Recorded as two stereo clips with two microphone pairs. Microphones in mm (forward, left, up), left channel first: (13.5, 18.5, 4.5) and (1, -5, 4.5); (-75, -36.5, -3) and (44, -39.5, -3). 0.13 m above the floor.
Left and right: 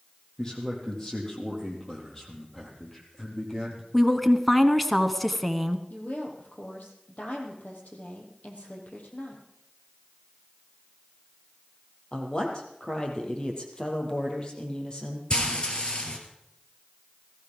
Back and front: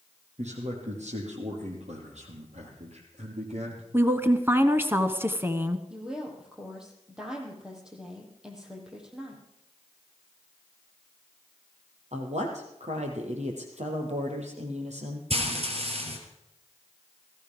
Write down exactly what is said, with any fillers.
He selected six or eight letters from the package and began. We will confine ourselves to saying, You will, of course, dine with us today and sleep here tonight. A what? Cried the idiot's fellow boarders in unison.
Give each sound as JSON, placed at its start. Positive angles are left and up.
{"t": 0.4, "sound": "a man speaking", "azimuth_deg": 5, "distance_m": 5.5}
{"t": 3.9, "sound": "a woman speaking", "azimuth_deg": -10, "distance_m": 1.0}
{"t": 5.9, "sound": "a woman speaking", "azimuth_deg": 80, "distance_m": 4.0}
{"t": 12.1, "sound": "a woman speaking", "azimuth_deg": 10, "distance_m": 4.0}
{"t": 15.3, "sound": "frying", "azimuth_deg": 15, "distance_m": 3.0}